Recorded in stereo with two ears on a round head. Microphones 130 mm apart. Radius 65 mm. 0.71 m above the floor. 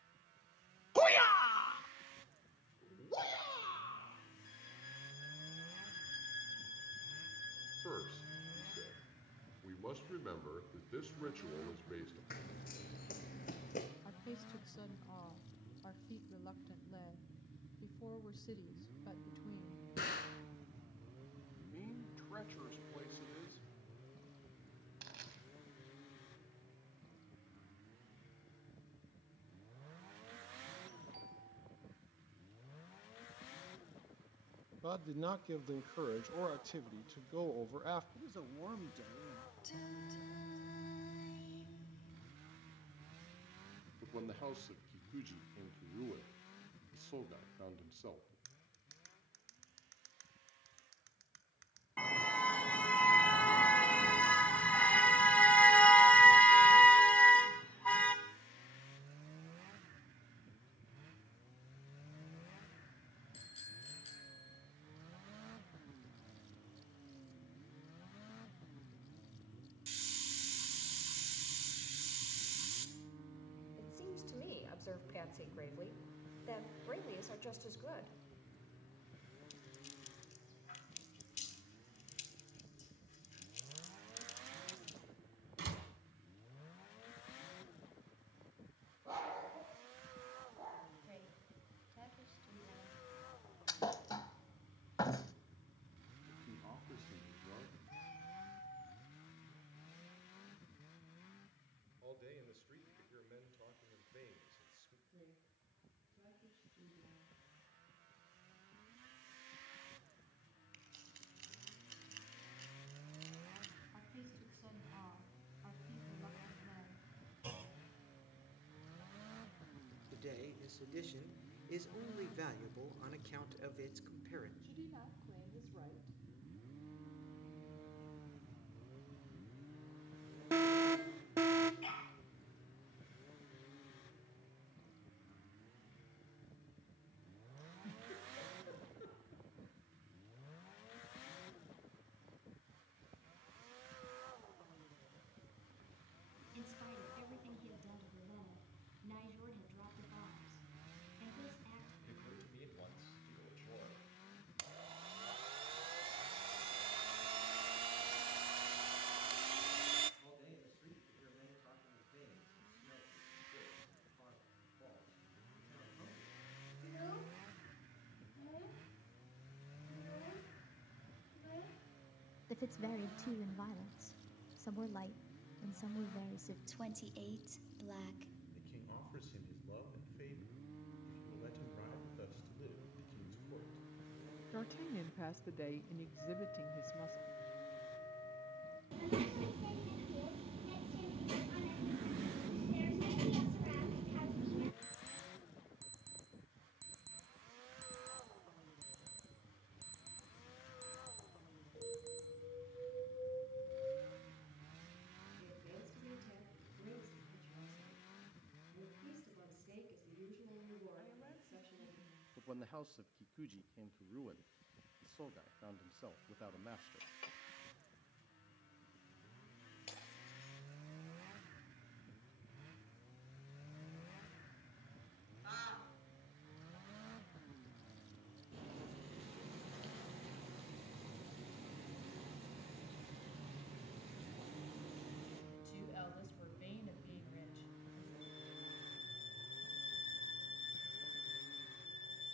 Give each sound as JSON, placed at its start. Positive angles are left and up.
{"t": 0.9, "sound": "a shout", "side_deg": 5, "distance_m": 0.6}
{"t": 4.5, "sound": "a violin", "side_deg": 60, "distance_m": 3.5}
{"t": 7.8, "sound": "a man speaking", "side_deg": 5, "distance_m": 2.5}
{"t": 12.3, "sound": "running footsteps", "side_deg": 70, "distance_m": 2.0}
{"t": 14.1, "sound": "a woman speaking", "side_deg": 30, "distance_m": 0.9}
{"t": 20.0, "sound": "a gunshot", "side_deg": 70, "distance_m": 1.6}
{"t": 21.7, "sound": "a woman speaking", "side_deg": 15, "distance_m": 1.4}
{"t": 25.0, "sound": "crushing", "side_deg": -70, "distance_m": 4.0}
{"t": 30.9, "sound": "a doorbell", "side_deg": -75, "distance_m": 4.5}
{"t": 34.8, "sound": "a man speaking", "side_deg": -30, "distance_m": 0.6}
{"t": 38.1, "sound": "a man speaking", "side_deg": -30, "distance_m": 0.8}
{"t": 39.6, "sound": "singing", "side_deg": 60, "distance_m": 1.3}
{"t": 44.0, "sound": "a man speaking", "side_deg": -45, "distance_m": 1.4}
{"t": 48.5, "sound": "cutlery clinking", "side_deg": -75, "distance_m": 1.9}
{"t": 52.0, "sound": "a car horn", "side_deg": 10, "distance_m": 2.5}
{"t": 63.3, "sound": "a bicycle bell", "side_deg": 40, "distance_m": 6.5}
{"t": 69.9, "sound": "a hiss", "side_deg": -45, "distance_m": 3.0}
{"t": 73.8, "sound": "a woman speaking", "side_deg": 20, "distance_m": 2.5}
{"t": 79.5, "sound": "a rattle", "side_deg": 50, "distance_m": 1.7}
{"t": 85.6, "sound": "a door slam", "side_deg": -85, "distance_m": 4.0}
{"t": 89.0, "sound": "a dog barking", "side_deg": -20, "distance_m": 9.0}
{"t": 91.0, "sound": "a woman speaking", "side_deg": -10, "distance_m": 5.0}
{"t": 93.7, "sound": "a thud", "side_deg": 25, "distance_m": 0.7}
{"t": 96.2, "sound": "a man speaking", "side_deg": -30, "distance_m": 2.0}
{"t": 97.9, "sound": "a cat meowing", "side_deg": 55, "distance_m": 3.0}
{"t": 102.0, "sound": "a man speaking", "side_deg": -65, "distance_m": 2.5}
{"t": 105.1, "sound": "a woman speaking", "side_deg": -25, "distance_m": 8.0}
{"t": 110.7, "sound": "keys jangling", "side_deg": -65, "distance_m": 3.5}
{"t": 113.9, "sound": "a woman speaking", "side_deg": -15, "distance_m": 5.5}
{"t": 117.4, "sound": "a clunk", "side_deg": -15, "distance_m": 0.6}
{"t": 120.1, "sound": "a man speaking", "side_deg": -70, "distance_m": 1.9}
{"t": 124.6, "sound": "a woman speaking", "side_deg": -40, "distance_m": 2.0}
{"t": 130.5, "sound": "an alarm", "side_deg": -20, "distance_m": 1.2}
{"t": 131.8, "sound": "a dog barking", "side_deg": 40, "distance_m": 4.5}
{"t": 137.6, "sound": "a giggle", "side_deg": 55, "distance_m": 4.0}
{"t": 143.0, "sound": "footsteps", "side_deg": -40, "distance_m": 1.5}
{"t": 146.5, "sound": "a woman speaking", "side_deg": -45, "distance_m": 6.0}
{"t": 152.0, "sound": "a man speaking", "side_deg": 65, "distance_m": 4.0}
{"t": 154.6, "sound": "a blender", "side_deg": -40, "distance_m": 1.1}
{"t": 160.2, "sound": "a man speaking", "side_deg": 15, "distance_m": 10.0}
{"t": 166.8, "sound": "a child speaking", "side_deg": 65, "distance_m": 0.8}
{"t": 172.5, "sound": "a woman speaking", "side_deg": 20, "distance_m": 0.8}
{"t": 176.7, "sound": "a woman speaking", "side_deg": 0, "distance_m": 1.5}
{"t": 178.5, "sound": "a man speaking", "side_deg": 70, "distance_m": 2.5}
{"t": 184.5, "sound": "a woman speaking", "side_deg": 15, "distance_m": 0.6}
{"t": 186.2, "sound": "a flute", "side_deg": 25, "distance_m": 3.0}
{"t": 188.9, "sound": "a child speaking", "side_deg": -40, "distance_m": 0.5}
{"t": 194.8, "sound": "an alarm clock", "side_deg": -20, "distance_m": 2.5}
{"t": 201.8, "sound": "an alarm", "side_deg": 40, "distance_m": 7.0}
{"t": 205.4, "sound": "a woman speaking", "side_deg": -70, "distance_m": 9.5}
{"t": 211.0, "sound": "a woman speaking", "side_deg": 15, "distance_m": 4.5}
{"t": 212.4, "sound": "a man speaking", "side_deg": -5, "distance_m": 0.7}
{"t": 217.0, "sound": "a clink", "side_deg": 35, "distance_m": 0.6}
{"t": 219.9, "sound": "breaking glass", "side_deg": 45, "distance_m": 6.5}
{"t": 225.4, "sound": "a scream", "side_deg": -80, "distance_m": 4.5}
{"t": 228.5, "sound": "boiling", "side_deg": -40, "distance_m": 9.0}
{"t": 235.5, "sound": "a woman speaking", "side_deg": 55, "distance_m": 3.5}
{"t": 238.2, "sound": "a violin", "side_deg": 35, "distance_m": 9.0}